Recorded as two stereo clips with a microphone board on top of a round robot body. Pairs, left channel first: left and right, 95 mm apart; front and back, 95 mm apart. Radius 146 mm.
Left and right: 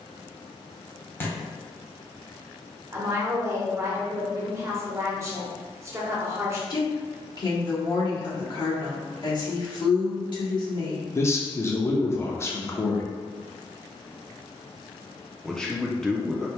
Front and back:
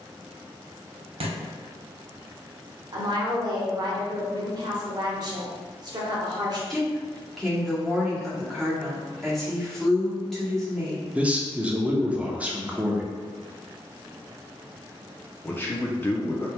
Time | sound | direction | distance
1.2 | a thud | 160° left | 0.8 m
2.9 | a woman speaking | 145° right | 1.3 m
6.7 | a woman speaking | 85° left | 1.9 m
11.2 | a man speaking | 115° left | 1.0 m
15.4 | a man speaking | 15° left | 0.8 m